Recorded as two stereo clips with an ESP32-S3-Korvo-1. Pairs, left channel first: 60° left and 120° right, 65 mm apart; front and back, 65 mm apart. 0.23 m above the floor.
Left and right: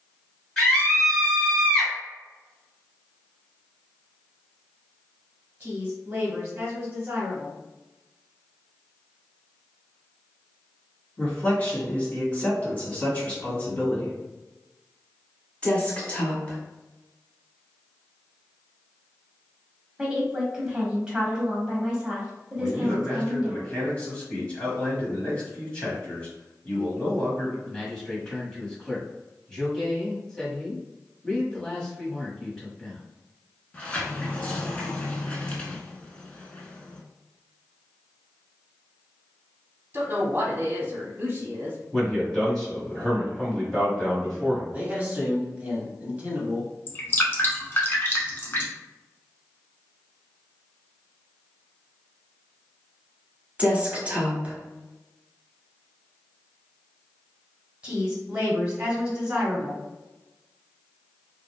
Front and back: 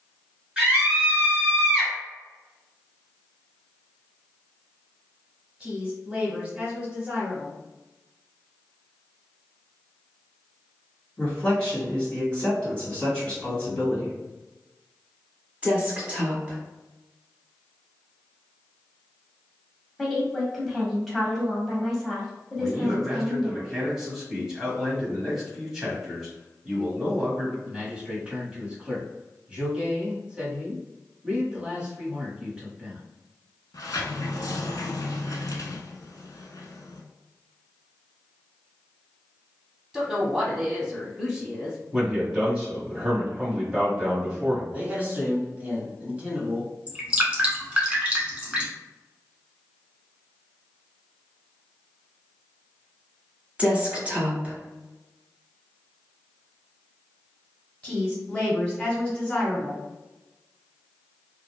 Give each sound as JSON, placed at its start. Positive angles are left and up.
{"t": 0.6, "sound": "a scream", "azimuth_deg": 120, "distance_m": 1.6}
{"t": 5.6, "sound": "a woman speaking", "azimuth_deg": -120, "distance_m": 1.0}
{"t": 11.2, "sound": "a man speaking", "azimuth_deg": 45, "distance_m": 1.7}
{"t": 15.6, "sound": "a woman speaking", "azimuth_deg": 120, "distance_m": 1.5}
{"t": 20.0, "sound": "a woman speaking", "azimuth_deg": -85, "distance_m": 1.0}
{"t": 22.6, "sound": "a man speaking", "azimuth_deg": 105, "distance_m": 1.2}
{"t": 27.6, "sound": "a man speaking", "azimuth_deg": 130, "distance_m": 1.2}
{"t": 33.7, "sound": "a sliding door", "azimuth_deg": -5, "distance_m": 0.6}
{"t": 39.9, "sound": "a woman speaking", "azimuth_deg": -100, "distance_m": 1.2}
{"t": 41.9, "sound": "a man speaking", "azimuth_deg": 125, "distance_m": 1.3}
{"t": 44.7, "sound": "a man speaking", "azimuth_deg": -145, "distance_m": 1.1}
{"t": 46.9, "sound": "dripping", "azimuth_deg": 110, "distance_m": 0.8}
{"t": 53.6, "sound": "a woman speaking", "azimuth_deg": -145, "distance_m": 1.0}
{"t": 57.8, "sound": "a woman speaking", "azimuth_deg": -60, "distance_m": 1.4}